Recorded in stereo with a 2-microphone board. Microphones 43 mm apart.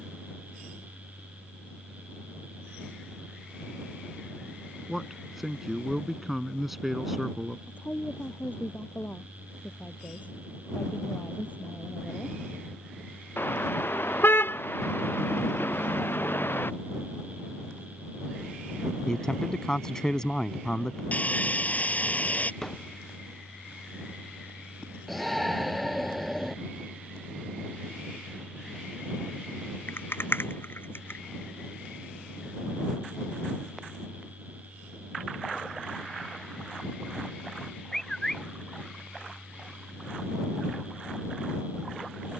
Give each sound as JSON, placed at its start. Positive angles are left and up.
{"t": 4.9, "sound": "a man speaking", "side_deg": -5}
{"t": 7.7, "sound": "a woman speaking", "side_deg": 50}
{"t": 13.4, "sound": "a car horn", "side_deg": 65}
{"t": 19.1, "sound": "a man speaking", "side_deg": 15}
{"t": 21.1, "sound": "sawing", "side_deg": 40}
{"t": 22.6, "sound": "a thud", "side_deg": 15}
{"t": 25.1, "sound": "a shout", "side_deg": 0}
{"t": 29.9, "sound": "a rattle", "side_deg": 65}
{"t": 37.9, "sound": "a bird", "side_deg": 10}